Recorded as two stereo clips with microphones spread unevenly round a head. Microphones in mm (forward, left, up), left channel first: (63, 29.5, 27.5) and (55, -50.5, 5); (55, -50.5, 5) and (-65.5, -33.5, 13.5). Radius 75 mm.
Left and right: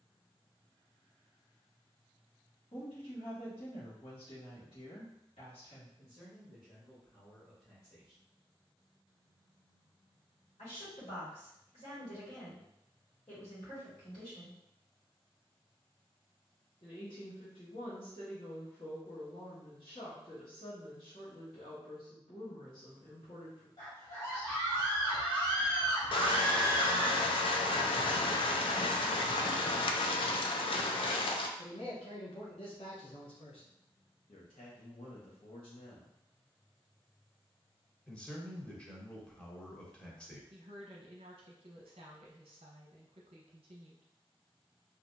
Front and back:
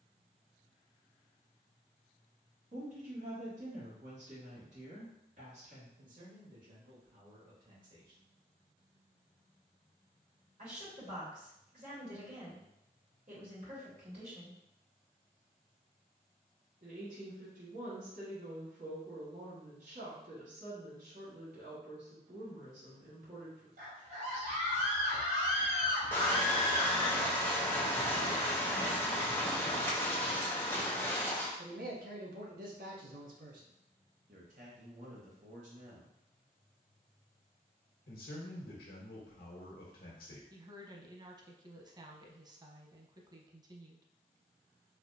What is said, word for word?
Whom did you have at dinner Wednesday night, dear? Asked Henry. Concerning the general power of taxation. I shook the box, examined it again. It was in perfect condition. In eighteen fifty-one, steady-going folk were alarmed and shocked at a sudden and short-lived outburst of bloomerism imported from... But he may have carried important dispatches on his person. They're attacking one of the fords now. Concerning the general power of taxation. He heard an inarticulate sound at his side and quickly continued.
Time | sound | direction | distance
2.7 | a woman speaking | 125° left | 1.6 m
6.0 | a man speaking | 175° left | 1.9 m
10.6 | a woman speaking | 125° left | 1.9 m
16.8 | a woman speaking | 135° left | 1.5 m
23.8 | a scream | 145° left | 0.6 m
26.1 | crushing | 65° left | 0.6 m
31.6 | a man speaking | 135° left | 0.7 m
34.3 | a man speaking | 130° left | 1.1 m
38.1 | a man speaking | 10° left | 1.3 m
40.5 | a woman speaking | 130° right | 0.8 m